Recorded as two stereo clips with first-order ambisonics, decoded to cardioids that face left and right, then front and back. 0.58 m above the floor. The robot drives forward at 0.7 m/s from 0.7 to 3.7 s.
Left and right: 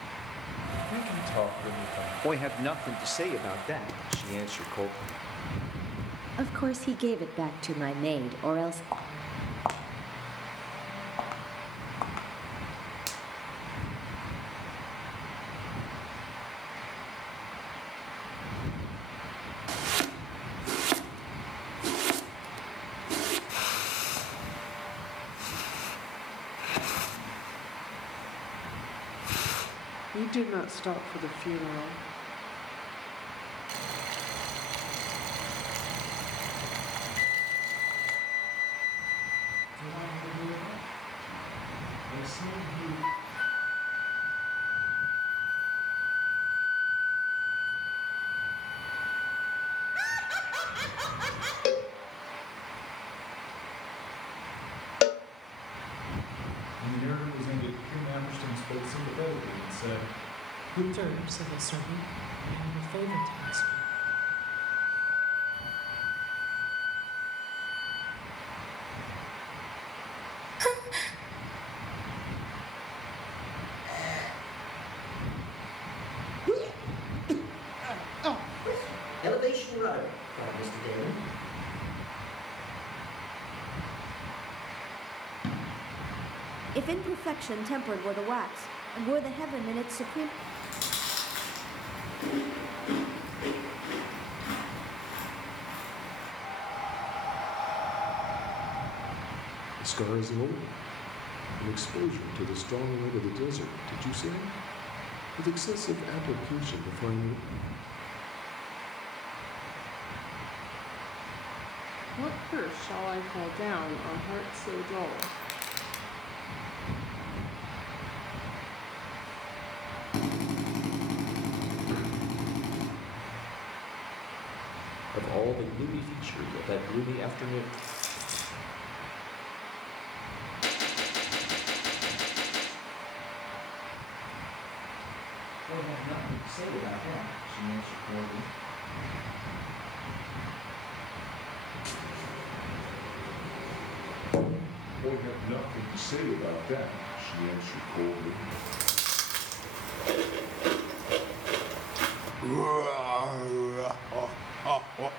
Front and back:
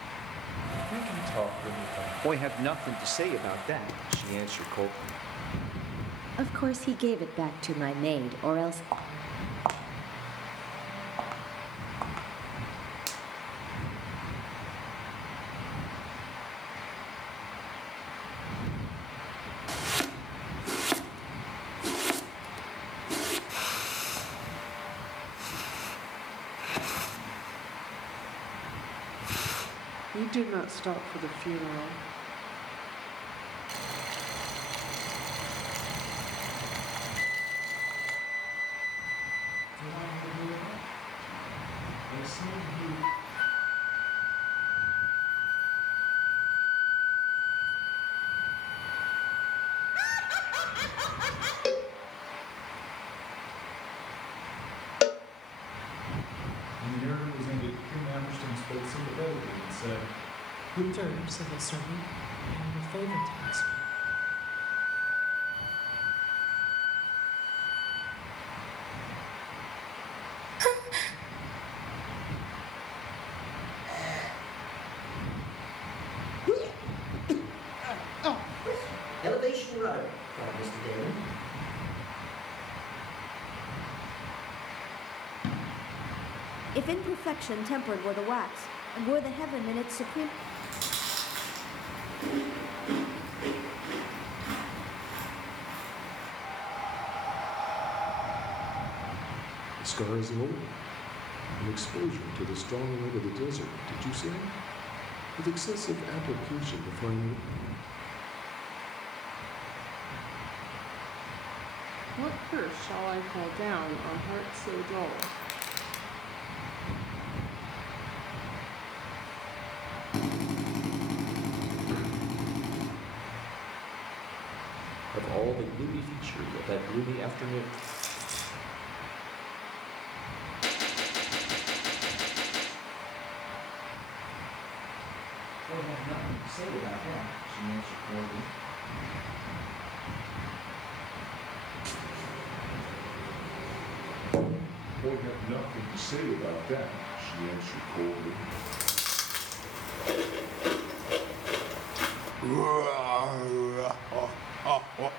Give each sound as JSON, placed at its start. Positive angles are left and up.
{"t": 0.9, "sound": "a man speaking", "azimuth_deg": 90, "distance_m": 2.0}
{"t": 2.2, "sound": "a man speaking", "azimuth_deg": 170, "distance_m": 0.6}
{"t": 3.9, "sound": "a crack", "azimuth_deg": -15, "distance_m": 0.8}
{"t": 6.4, "sound": "a woman speaking", "azimuth_deg": -150, "distance_m": 0.7}
{"t": 8.9, "sound": "footsteps", "azimuth_deg": 180, "distance_m": 1.8}
{"t": 13.1, "sound": "a finger snap", "azimuth_deg": -155, "distance_m": 0.9}
{"t": 19.7, "sound": "chopping", "azimuth_deg": -95, "distance_m": 0.9}
{"t": 23.5, "sound": "a whoosh", "azimuth_deg": 75, "distance_m": 1.2}
{"t": 30.1, "sound": "a woman speaking", "azimuth_deg": 135, "distance_m": 1.3}
{"t": 33.7, "sound": "boiling", "azimuth_deg": -115, "distance_m": 3.0}
{"t": 37.2, "sound": "a flute", "azimuth_deg": 80, "distance_m": 0.7}
{"t": 39.8, "sound": "a man speaking", "azimuth_deg": 5, "distance_m": 6.5}
{"t": 43.0, "sound": "a flute", "azimuth_deg": 10, "distance_m": 1.2}
{"t": 50.0, "sound": "laughter", "azimuth_deg": -5, "distance_m": 3.0}
{"t": 51.6, "sound": "a cowbell", "azimuth_deg": 70, "distance_m": 1.2}
{"t": 55.0, "sound": "a cowbell", "azimuth_deg": 50, "distance_m": 0.6}
{"t": 56.8, "sound": "a man speaking", "azimuth_deg": 75, "distance_m": 3.0}
{"t": 60.9, "sound": "a woman speaking", "azimuth_deg": -70, "distance_m": 2.5}
{"t": 63.1, "sound": "a flute", "azimuth_deg": 30, "distance_m": 6.0}
{"t": 70.6, "sound": "a gasp", "azimuth_deg": -165, "distance_m": 0.9}
{"t": 73.8, "sound": "a squeak", "azimuth_deg": 90, "distance_m": 8.5}
{"t": 76.5, "sound": "a shout", "azimuth_deg": -20, "distance_m": 0.8}
{"t": 78.7, "sound": "a man speaking", "azimuth_deg": 75, "distance_m": 8.5}
{"t": 85.4, "sound": "an explosion", "azimuth_deg": 25, "distance_m": 2.5}
{"t": 86.8, "sound": "a woman speaking", "azimuth_deg": -30, "distance_m": 0.7}
{"t": 90.4, "sound": "chewing", "azimuth_deg": 125, "distance_m": 5.5}
{"t": 96.4, "sound": "breathing", "azimuth_deg": 100, "distance_m": 6.0}
{"t": 99.8, "sound": "a man speaking", "azimuth_deg": 65, "distance_m": 1.5}
{"t": 112.2, "sound": "a woman speaking", "azimuth_deg": 150, "distance_m": 1.0}
{"t": 115.2, "sound": "crushing", "azimuth_deg": 40, "distance_m": 2.5}
{"t": 120.1, "sound": "a drill", "azimuth_deg": 55, "distance_m": 4.5}
{"t": 121.9, "sound": "an explosion", "azimuth_deg": 50, "distance_m": 7.5}
{"t": 125.1, "sound": "a man speaking", "azimuth_deg": 125, "distance_m": 2.5}
{"t": 127.7, "sound": "crushing", "azimuth_deg": 95, "distance_m": 9.5}
{"t": 130.6, "sound": "a gunshot", "azimuth_deg": 50, "distance_m": 7.0}
{"t": 135.7, "sound": "a man speaking", "azimuth_deg": 105, "distance_m": 5.5}
{"t": 141.8, "sound": "tapping", "azimuth_deg": 130, "distance_m": 7.0}
{"t": 145.0, "sound": "a man speaking", "azimuth_deg": 115, "distance_m": 9.0}
{"t": 148.5, "sound": "chewing", "azimuth_deg": -65, "distance_m": 1.5}
{"t": 152.4, "sound": "laughter", "azimuth_deg": -160, "distance_m": 0.8}